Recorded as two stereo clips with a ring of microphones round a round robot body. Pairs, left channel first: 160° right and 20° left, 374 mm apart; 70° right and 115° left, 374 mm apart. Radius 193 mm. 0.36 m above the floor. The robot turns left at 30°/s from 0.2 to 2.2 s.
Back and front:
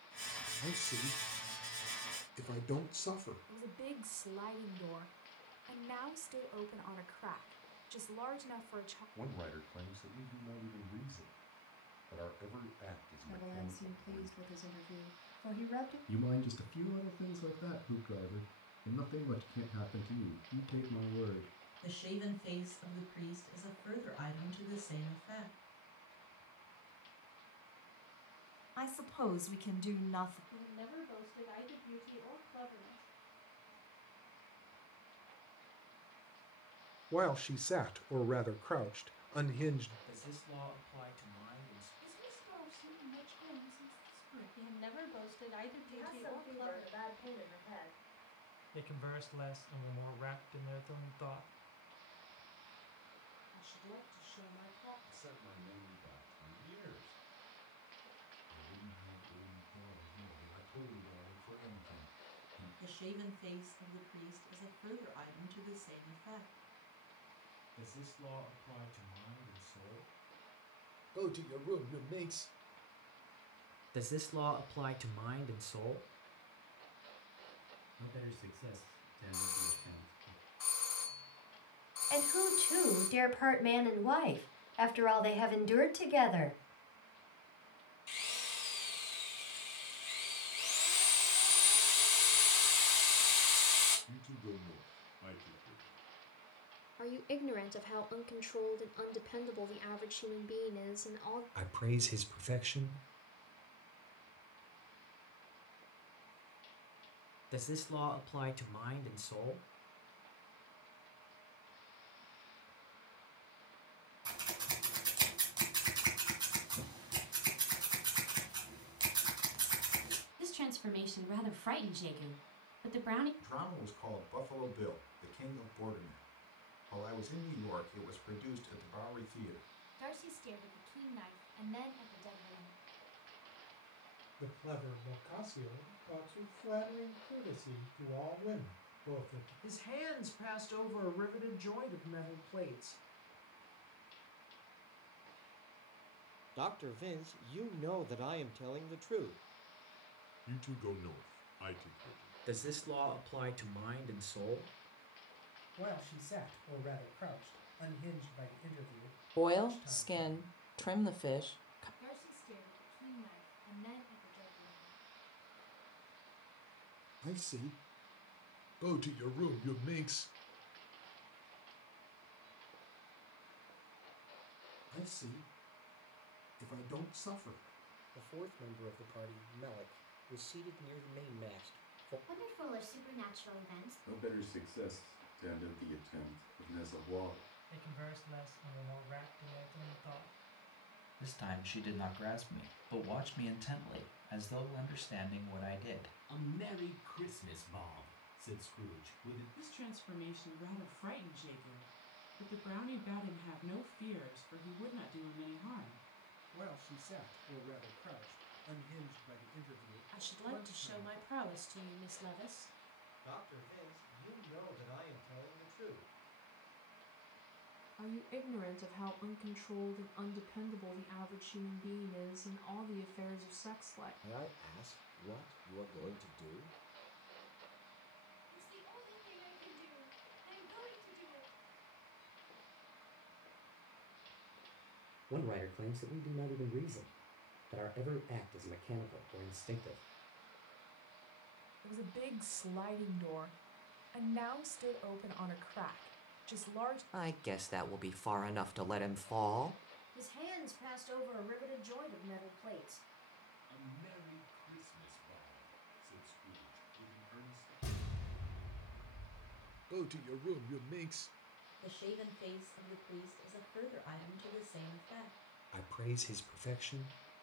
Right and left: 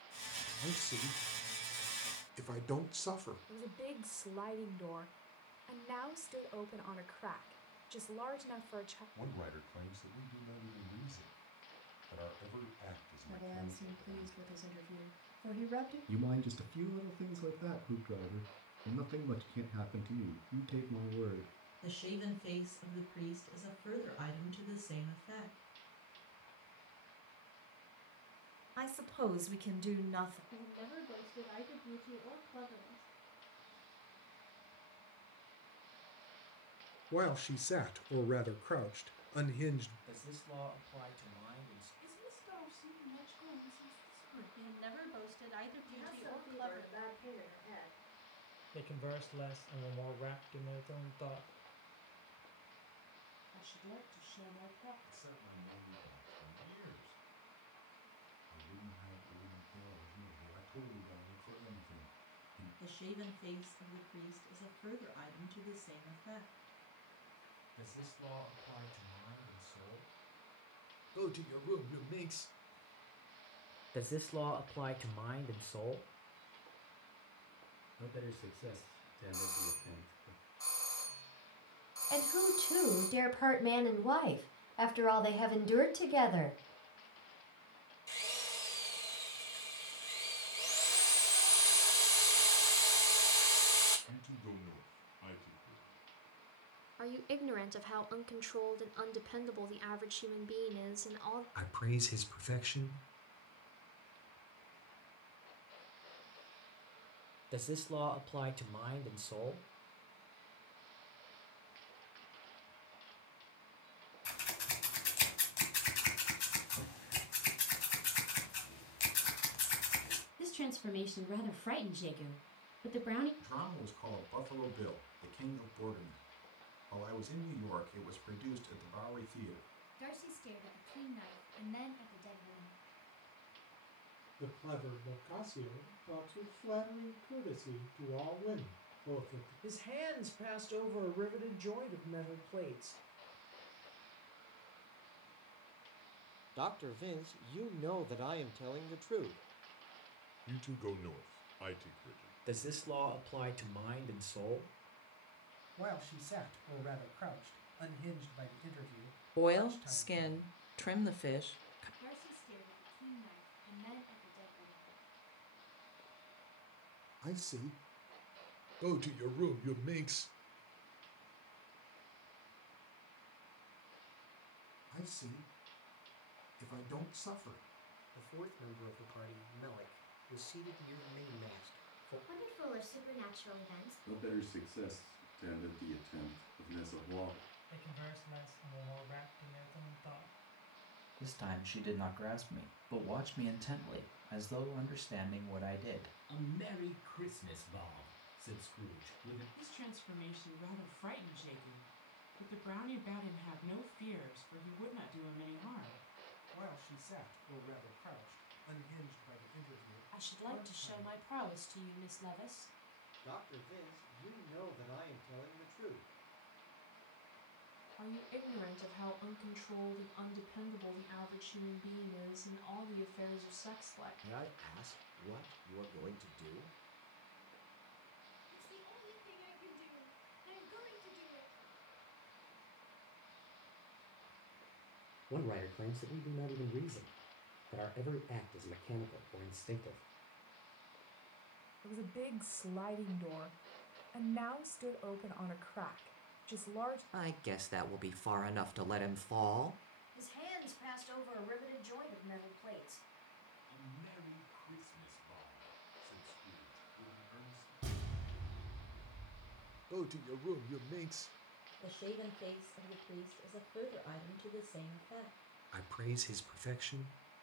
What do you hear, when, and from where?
0.6 s a man speaking: 110° right, 1.5 m; by 3.4 s 155° right, 1.5 m
3.5 s a woman speaking: 25° left, 1.4 m
9.2 s a man speaking: 70° right, 2.5 m
13.3 s a woman speaking: straight behind, 2.5 m
16.1 s a man speaking: 160° left, 3.5 m
21.8 s a woman speaking: 140° right, 5.5 m
28.8 s a woman speaking: 170° left, 1.8 m
30.5 s a woman speaking: 150° right, 4 m
37.1 s a man speaking: 75° right, 0.9 m
40.1 s a man speaking: 170° right, 3 m
42.0 s a woman speaking: 25° right, 5 m
44.6 s a woman speaking: 165° left, 2.5 m
45.9 s a woman speaking: 135° right, 6 m
48.7 s a man speaking: 135° right, 1.2 m
53.5 s a woman speaking: 140° right, 5 m
55.0 s a man speaking: 30° right, 6 m
58.5 s a man speaking: 175° left, 4.5 m
62.8 s a woman speaking: 5° right, 4 m
67.8 s a man speaking: 85° right, 3 m
71.2 s a man speaking: 50° right, 1.6 m
73.9 s a man speaking: 15° left, 1.1 m
78.0 s a man speaking: 25° right, 5.5 m
79.3 s a doorbell: 145° right, 2.0 m
82.1 s a woman speaking: 145° right, 2 m
88.1 s a drill: 145° right, 2 m
94.1 s a man speaking: 100° right, 3.5 m
97.0 s a woman speaking: 145° left, 1.0 m
101.5 s a man speaking: 40° right, 1.3 m
107.5 s a man speaking: 175° right, 1.3 m
114.2 s scissors: 55° right, 2 m
120.4 s a woman speaking: 5° left, 3 m
123.4 s a man speaking: 165° left, 3 m
130.0 s a woman speaking: straight ahead, 3 m
134.4 s a man speaking: 145° right, 5 m
139.6 s a woman speaking: 175° left, 1.8 m
146.6 s a man speaking: 65° left, 0.8 m
150.5 s a man speaking: 155° right, 1.2 m
152.5 s a man speaking: 60° left, 1.5 m
155.8 s a man speaking: 150° left, 2.5 m
159.4 s a woman speaking: 90° right, 0.9 m
162.0 s a woman speaking: 115° right, 4.5 m
167.2 s a man speaking: 50° left, 1.0 m
168.8 s a man speaking: 170° left, 1.3 m
174.9 s a man speaking: 110° right, 3 m
178.2 s a man speaking: 50° right, 1.8 m
182.3 s a woman speaking: 15° right, 5 m
184.1 s a man speaking: 130° right, 5.5 m
187.7 s a man speaking: 35° right, 6.5 m
191.2 s a man speaking: 165° right, 3 m
196.3 s a man speaking: 125° right, 3 m
199.6 s a woman speaking: 105° right, 4 m
206.5 s a man speaking: 40° right, 3.5 m
210.1 s a woman speaking: 30° right, 2.5 m
213.2 s a man speaking: 145° right, 5 m
218.0 s a woman speaking: 75° right, 4 m
224.2 s a man speaking: 135° left, 1.1 m
228.5 s a woman speaking: 15° right, 5.5 m
235.3 s a man speaking: 25° right, 1.5 m
241.8 s a woman speaking: 15° left, 1.6 m
247.1 s a man speaking: 110° left, 1.1 m
250.2 s a woman speaking: 55° right, 4 m
253.7 s a man speaking: 40° right, 5.5 m
257.8 s an explosion: 175° left, 4.5 m
259.9 s a man speaking: 40° left, 0.8 m
261.8 s a woman speaking: 145° right, 1.6 m
265.7 s a man speaking: 140° left, 1.1 m